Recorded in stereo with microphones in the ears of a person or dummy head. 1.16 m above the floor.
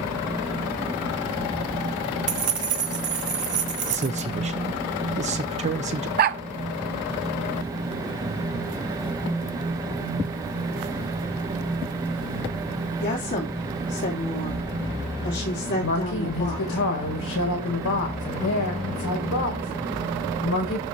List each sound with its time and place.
2.3 s keys jangling: 25° right (ahead or behind), 0.8 m
3.9 s a man speaking: 35° right (ahead or behind), 0.9 m
6.2 s a dog barking: 45° right (ahead or behind), 0.8 m
13.0 s a woman speaking: 50° left (ahead or behind), 3 m
15.8 s a woman speaking: 75° left (ahead or behind), 5 m